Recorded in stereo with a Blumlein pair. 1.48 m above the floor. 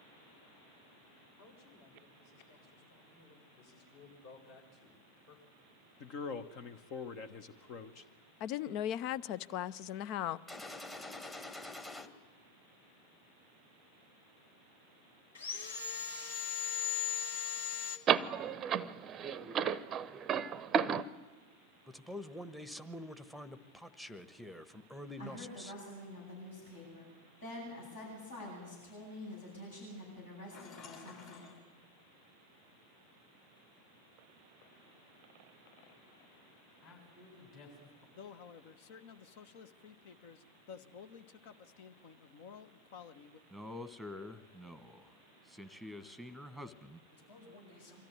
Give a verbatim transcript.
How would you like it if Missus Dexter Stratton knew that Missus Gould felt that too? The girl coming forward at his approach. I didn't know you had such glasses in the house. But suppose one day someone were to find a potsherd here from early Knossos. I heard the rustling of the newspaper. Then a sudden silence told me his attention had been arrested by something. After the death of... Though, however, certain of the socialist free papers thus boldly took up a standpoint of moral equality with... No, sir, no. Since she has seen her husband...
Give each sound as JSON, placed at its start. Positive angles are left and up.
{"t": 1.4, "sound": "a woman speaking", "azimuth_deg": 60, "distance_m": 6.5}
{"t": 3.5, "sound": "a man speaking", "azimuth_deg": 55, "distance_m": 7.0}
{"t": 6.0, "sound": "a man speaking", "azimuth_deg": 40, "distance_m": 1.0}
{"t": 8.4, "sound": "a woman speaking", "azimuth_deg": 40, "distance_m": 0.6}
{"t": 10.5, "sound": "a gunshot", "azimuth_deg": 15, "distance_m": 1.6}
{"t": 15.3, "sound": "sawing", "azimuth_deg": 65, "distance_m": 1.6}
{"t": 18.1, "sound": "a door slam", "azimuth_deg": -25, "distance_m": 0.8}
{"t": 21.9, "sound": "a man speaking", "azimuth_deg": 5, "distance_m": 1.2}
{"t": 25.2, "sound": "a woman speaking", "azimuth_deg": 65, "distance_m": 9.0}
{"t": 30.5, "sound": "a rattle", "azimuth_deg": 45, "distance_m": 5.0}
{"t": 36.8, "sound": "a man speaking", "azimuth_deg": 45, "distance_m": 9.0}
{"t": 38.1, "sound": "a man speaking", "azimuth_deg": 50, "distance_m": 1.1}
{"t": 43.5, "sound": "a man speaking", "azimuth_deg": 5, "distance_m": 1.4}
{"t": 47.1, "sound": "a man speaking", "azimuth_deg": 60, "distance_m": 7.0}